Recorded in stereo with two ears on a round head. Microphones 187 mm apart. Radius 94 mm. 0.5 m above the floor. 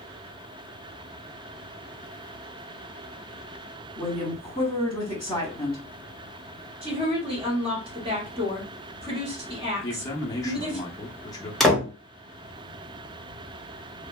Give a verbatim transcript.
William quivered with excitement. She hurriedly unlocked the back door, produced the axe. The examination of Michael, which got...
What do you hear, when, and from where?
4.0 s a woman speaking: 20° left (ahead or behind), 1.0 m
6.8 s a woman speaking: 30° right (ahead or behind), 1.3 m
9.8 s a man speaking: 20° left (ahead or behind), 0.6 m
11.6 s a door slam: centre (ahead or behind), 1.1 m